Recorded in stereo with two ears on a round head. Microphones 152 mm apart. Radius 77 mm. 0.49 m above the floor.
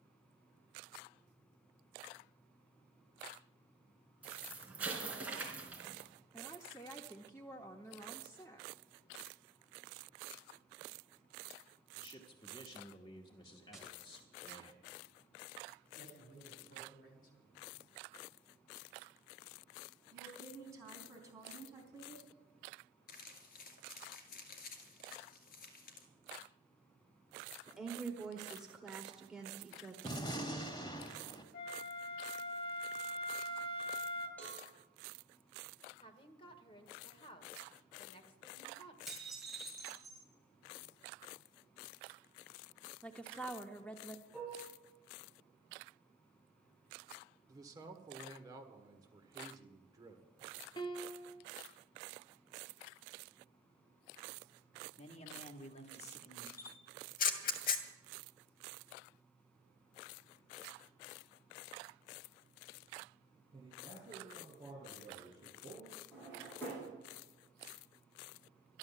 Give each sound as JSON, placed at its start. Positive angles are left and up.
{"t": 4.2, "sound": "an explosion", "side_deg": -10, "distance_m": 3.5}
{"t": 6.3, "sound": "a woman speaking", "side_deg": 15, "distance_m": 0.8}
{"t": 12.0, "sound": "a man speaking", "side_deg": 25, "distance_m": 1.2}
{"t": 13.7, "sound": "tapping", "side_deg": 0, "distance_m": 3.0}
{"t": 15.9, "sound": "a man speaking", "side_deg": 55, "distance_m": 4.0}
{"t": 20.1, "sound": "a woman speaking", "side_deg": -20, "distance_m": 3.5}
{"t": 23.1, "sound": "crumpling", "side_deg": 60, "distance_m": 1.9}
{"t": 27.7, "sound": "a woman speaking", "side_deg": -5, "distance_m": 1.3}
{"t": 30.0, "sound": "a gunshot", "side_deg": 25, "distance_m": 1.4}
{"t": 31.5, "sound": "a flute", "side_deg": 60, "distance_m": 1.5}
{"t": 34.4, "sound": "a cowbell", "side_deg": 10, "distance_m": 3.5}
{"t": 36.0, "sound": "a woman speaking", "side_deg": 30, "distance_m": 1.6}
{"t": 39.1, "sound": "dishes clattering", "side_deg": 0, "distance_m": 4.0}
{"t": 43.0, "sound": "a woman speaking", "side_deg": 5, "distance_m": 0.9}
{"t": 44.3, "sound": "dishes clattering", "side_deg": 5, "distance_m": 9.0}
{"t": 47.5, "sound": "a man speaking", "side_deg": -20, "distance_m": 1.6}
{"t": 50.8, "sound": "a piano", "side_deg": 30, "distance_m": 1.0}
{"t": 55.0, "sound": "a man speaking", "side_deg": 40, "distance_m": 1.4}
{"t": 56.6, "sound": "a camera shutter", "side_deg": 55, "distance_m": 1.2}
{"t": 63.5, "sound": "a man speaking", "side_deg": -40, "distance_m": 8.0}
{"t": 66.1, "sound": "a drawer", "side_deg": 15, "distance_m": 6.5}